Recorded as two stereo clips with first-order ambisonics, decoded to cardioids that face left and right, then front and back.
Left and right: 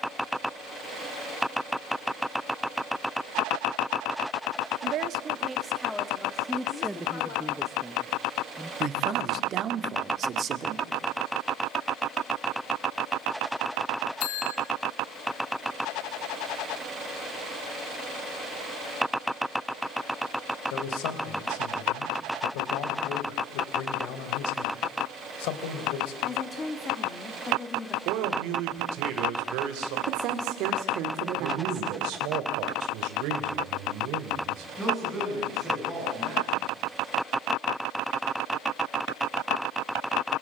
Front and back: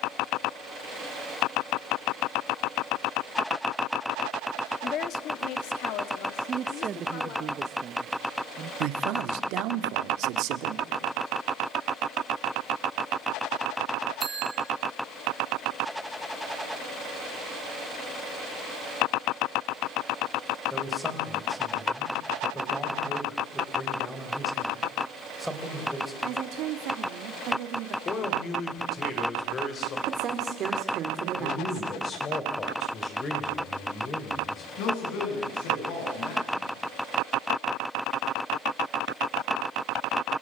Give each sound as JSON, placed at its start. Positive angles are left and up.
{"t": 4.8, "sound": "a woman speaking", "azimuth_deg": -60, "distance_m": 1.4}
{"t": 6.5, "sound": "a woman speaking", "azimuth_deg": 180, "distance_m": 0.7}
{"t": 8.8, "sound": "a man speaking", "azimuth_deg": -150, "distance_m": 1.6}
{"t": 14.2, "sound": "a bell", "azimuth_deg": 100, "distance_m": 3.5}
{"t": 20.7, "sound": "a man speaking", "azimuth_deg": 90, "distance_m": 3.0}
{"t": 26.2, "sound": "a woman speaking", "azimuth_deg": 160, "distance_m": 1.7}
{"t": 28.1, "sound": "a man speaking", "azimuth_deg": -65, "distance_m": 3.5}
{"t": 30.1, "sound": "a woman speaking", "azimuth_deg": -125, "distance_m": 2.0}
{"t": 31.4, "sound": "a man speaking", "azimuth_deg": -65, "distance_m": 3.0}
{"t": 34.8, "sound": "a man speaking", "azimuth_deg": 10, "distance_m": 9.0}